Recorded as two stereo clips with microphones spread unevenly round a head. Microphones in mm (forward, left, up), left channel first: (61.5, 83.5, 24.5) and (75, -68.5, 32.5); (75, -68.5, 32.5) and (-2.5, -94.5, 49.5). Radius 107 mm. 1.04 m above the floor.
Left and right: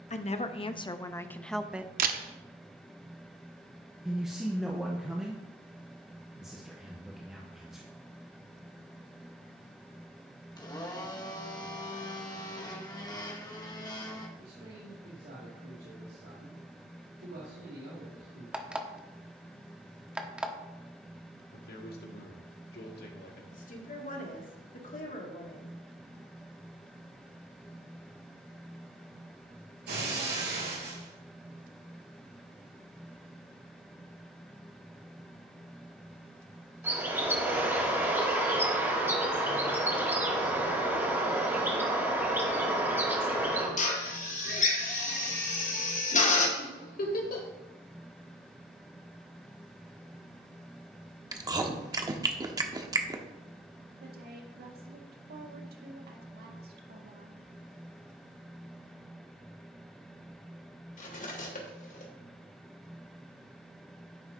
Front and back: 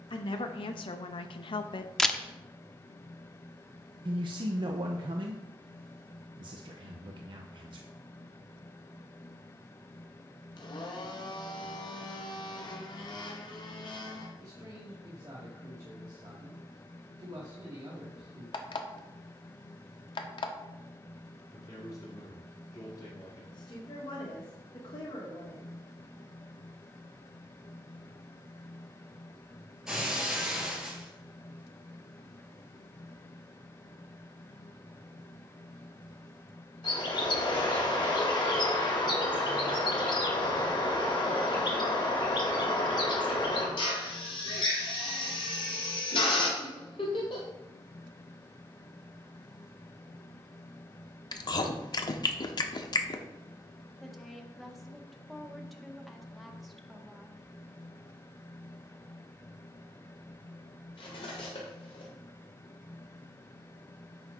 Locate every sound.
0.1 s a woman speaking: 50° left, 1.1 m; by 1.9 s 5° right, 0.8 m
2.0 s a camera shutter: 75° right, 0.9 m
4.0 s a man speaking: 175° right, 0.8 m
10.6 s a blender: 35° left, 1.6 m
14.4 s a man speaking: 120° right, 2.5 m
18.5 s an alarm clock: straight ahead, 1.2 m
21.5 s a man speaking: 85° left, 2.0 m
23.5 s a woman speaking: 65° left, 2 m
29.9 s breaking glass: 80° right, 4 m
36.8 s a bird: 10° right, 3.5 m
43.8 s a drill: 55° left, 1.9 m
46.6 s a giggle: 75° left, 1.8 m
51.3 s chewing: 20° right, 1.1 m
54.0 s a woman speaking: 70° right, 1.9 m
61.0 s cutlery clinking: 60° left, 2.5 m